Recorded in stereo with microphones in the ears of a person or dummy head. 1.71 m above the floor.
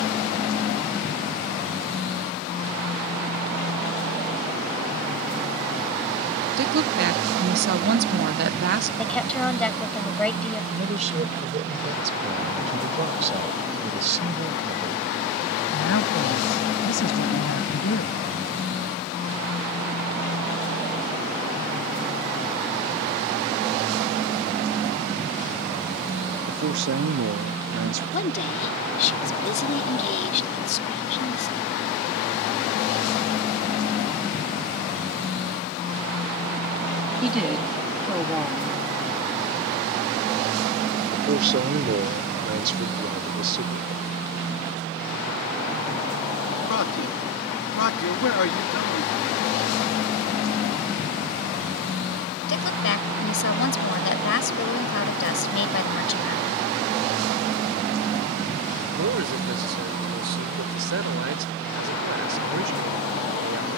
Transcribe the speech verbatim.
Dick looked back and he saw once more that vast... They kept her on deck with them a great deal. Another ship was letting gas pour to the dark side with a single cover. Now, boys, this is what we have to do. Before saying more, Rance... One day, she was busily engaged in scratching the snow. He did, for a while. Before saying more, Ransford lighted a cigarette. Rocky, Rocky, where are you going? Dick looked back and he saw once more that vast billowing cloud of dust made by the marching army. Nor is it necessary to assume that the satellites, as a class, originally on the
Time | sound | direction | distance
6.6 | a woman speaking | 60° right (ahead or behind) | ?
9.0 | a woman speaking | 5° left (ahead or behind) | ?
10.7 | a man speaking | 35° right (ahead or behind) | ?
15.7 | a woman speaking | 75° left (ahead or behind) | ?
26.5 | a man speaking | 70° right (ahead or behind) | ?
28.1 | a woman speaking | 45° left (ahead or behind) | ?
37.2 | a woman speaking | 5° right (ahead or behind) | ?
41.1 | a man speaking | 55° right (ahead or behind) | ?
46.7 | a man speaking | 80° left | ?
52.5 | a woman speaking | 70° left (ahead or behind) | ?
58.9 | a man speaking | 80° right | ?